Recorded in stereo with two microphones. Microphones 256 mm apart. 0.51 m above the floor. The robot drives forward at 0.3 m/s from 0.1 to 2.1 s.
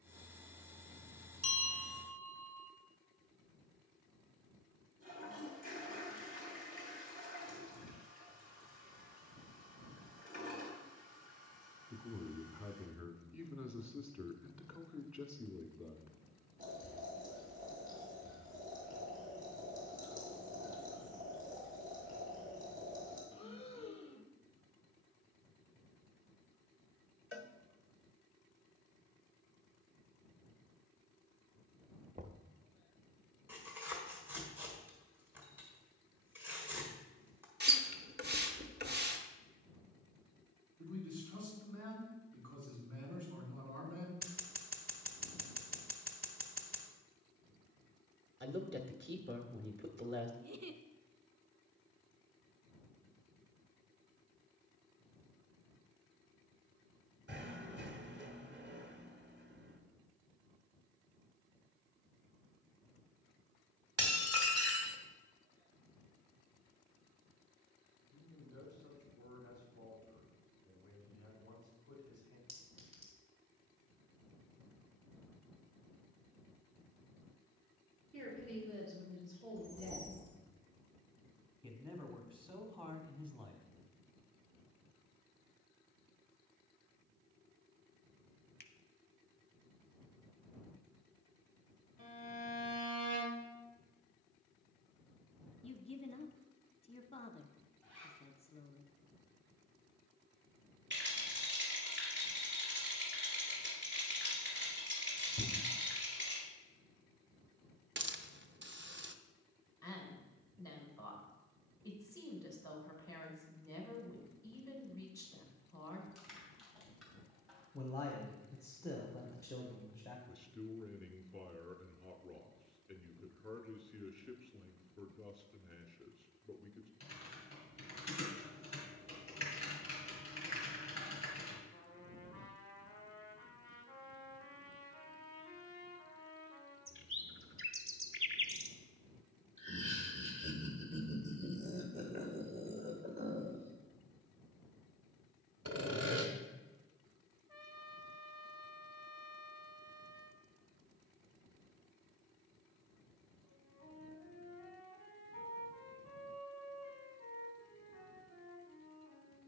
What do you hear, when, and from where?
1.4 s a bell: 60° right (ahead or behind), 2.5 m
5.0 s a toilet flushing: 35° right (ahead or behind), 1.9 m
11.9 s a man speaking: 5° right (ahead or behind), 1.0 m
16.6 s boiling: 30° right (ahead or behind), 2 m
23.3 s breathing: 25° left (ahead or behind), 0.6 m
27.3 s a cowbell: 60° right (ahead or behind), 1.0 m
32.1 s knocking: 30° right (ahead or behind), 0.5 m
33.5 s tearing paper: 10° right (ahead or behind), 1.6 m
37.6 s a splash: 40° right (ahead or behind), 0.8 m
40.8 s a man speaking: 30° right (ahead or behind), 4.5 m
44.2 s scissors: 35° right (ahead or behind), 1.0 m
48.4 s a woman speaking: 45° right (ahead or behind), 1.2 m
50.4 s a giggle: 80° right, 0.5 m
57.3 s knocking: 45° right (ahead or behind), 0.8 m
64.0 s dishes clattering: 70° right (ahead or behind), 1.2 m
68.1 s a man speaking: 45° right (ahead or behind), 4.5 m
72.5 s a clink: 25° right (ahead or behind), 1.9 m
78.1 s a woman speaking: 25° right (ahead or behind), 4.5 m
79.6 s a whoosh: 10° right (ahead or behind), 1.3 m
81.6 s a man speaking: 20° right (ahead or behind), 1.4 m
88.6 s a finger snap: 40° left (ahead or behind), 0.7 m
92.0 s a violin: 30° left (ahead or behind), 2 m
95.6 s a woman speaking: 25° left (ahead or behind), 0.6 m
97.8 s a zipper: 5° left (ahead or behind), 3 m
100.9 s a rattle: 45° right (ahead or behind), 3 m
105.4 s an explosion: 55° right (ahead or behind), 1.8 m
108.0 s a hiss: 45° right (ahead or behind), 0.5 m
109.8 s a woman speaking: 15° left (ahead or behind), 2.5 m
116.2 s crushing: centre (ahead or behind), 3 m
117.7 s a man speaking: 10° left (ahead or behind), 1.1 m
120.3 s a man speaking: centre (ahead or behind), 1.0 m
127.0 s typing on a keyboard: 25° left (ahead or behind), 2.5 m
131.7 s a trumpet: 15° left (ahead or behind), 2 m
136.9 s a bird: 55° right (ahead or behind), 0.9 m
139.6 s laughter: 25° right (ahead or behind), 1.9 m
145.7 s sawing: 80° right, 1.3 m
147.5 s a trumpet: 20° right (ahead or behind), 1.2 m
153.5 s a flute: 60° right (ahead or behind), 3.5 m